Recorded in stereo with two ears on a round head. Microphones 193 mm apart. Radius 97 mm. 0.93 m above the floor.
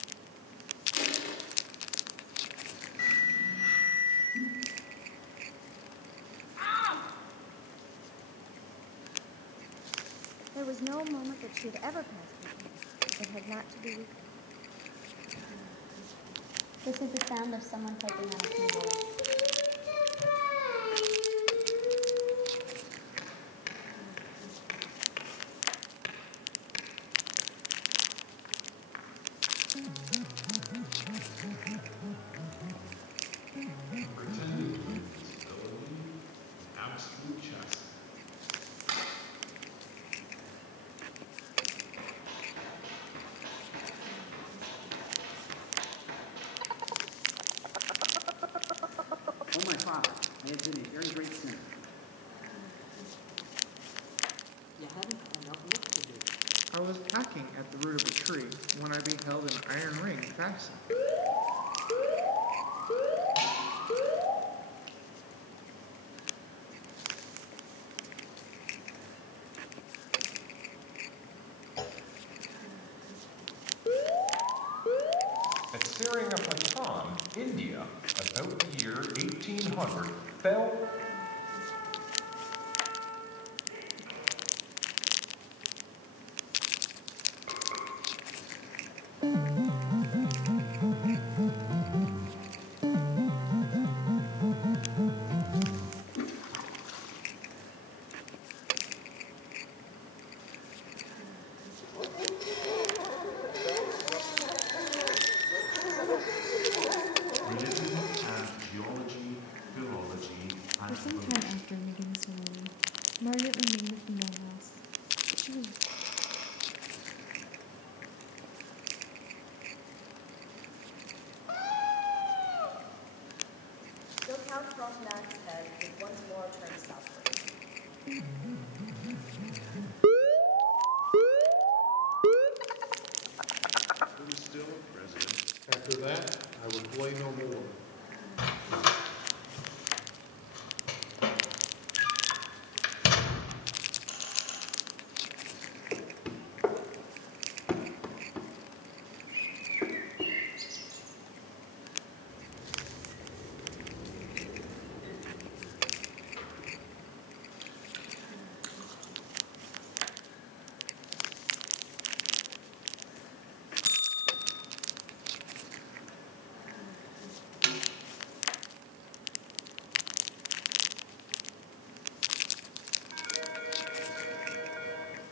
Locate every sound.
0.9 s crushing: 45° left (ahead or behind), 3.5 m
3.0 s an alarm: 65° left (ahead or behind), 6.5 m
4.3 s a giggle: 25° right (ahead or behind), 10 m
6.6 s a shout: 55° left (ahead or behind), 1.8 m
10.6 s a woman speaking: 15° right (ahead or behind), 0.8 m
15.3 s typing on a keyboard: 15° right (ahead or behind), 1.2 m
18.1 s singing: 70° left (ahead or behind), 1.7 m
23.2 s hammering: 40° left (ahead or behind), 2.5 m
29.7 s a piano: 10° right (ahead or behind), 0.7 m
34.0 s a man speaking: 75° left (ahead or behind), 5 m
38.9 s a clap: 70° right (ahead or behind), 8.5 m
42.0 s running footsteps: 35° right (ahead or behind), 9 m; by 46.7 s 50° right (ahead or behind), 7 m
46.6 s laughter: 20° right (ahead or behind), 0.6 m
49.5 s a man speaking: 60° left (ahead or behind), 2.0 m
54.8 s a man speaking: 20° left (ahead or behind), 2 m
56.7 s a man speaking: 50° right (ahead or behind), 1.6 m
60.9 s an alarm: 25° left (ahead or behind), 4.5 m
63.4 s a snare drum: 20° left (ahead or behind), 8.5 m
64.9 s a finger snap: 20° right (ahead or behind), 1.1 m
71.8 s a clunk: 15° left (ahead or behind), 1.1 m
73.9 s an alarm: 25° left (ahead or behind), 1.6 m
75.7 s a man speaking: centre (ahead or behind), 4 m
80.8 s a trumpet: 70° right (ahead or behind), 2.5 m
83.7 s a sneeze: 80° right, 5.5 m
87.5 s frying: 35° right (ahead or behind), 6.5 m
89.2 s a piano: 20° right (ahead or behind), 0.7 m
96.2 s a toilet flushing: 70° left (ahead or behind), 1.9 m
101.8 s a squeak: 20° left (ahead or behind), 1.4 m
107.4 s a man speaking: 80° left, 7 m
110.9 s a woman speaking: 35° left (ahead or behind), 1.3 m
115.8 s a camera shutter: 25° left (ahead or behind), 5.5 m
121.5 s a scream: 70° left (ahead or behind), 1.7 m
124.3 s a woman speaking: 10° left (ahead or behind), 4.5 m
128.1 s a piano: 30° right (ahead or behind), 2.5 m
130.0 s an alarm: 60° right (ahead or behind), 0.6 m
132.6 s laughter: 70° left (ahead or behind), 1.0 m
134.2 s a man speaking: 50° left (ahead or behind), 1.9 m
135.7 s a man speaking: 35° left (ahead or behind), 3.5 m
138.4 s a dog barking: 75° left (ahead or behind), 1.5 m
144.1 s a camera shutter: 25° left (ahead or behind), 4.5 m
145.9 s knocking: 5° left (ahead or behind), 1.7 m
149.3 s a bird: 20° right (ahead or behind), 1.8 m
152.2 s a sliding door: 30° left (ahead or behind), 2.5 m
157.6 s chewing: 60° right (ahead or behind), 1.8 m
163.8 s a bell: 10° left (ahead or behind), 0.7 m
167.6 s a snare drum: 50° right (ahead or behind), 1.3 m
173.1 s a phone ringing: 75° right (ahead or behind), 4.5 m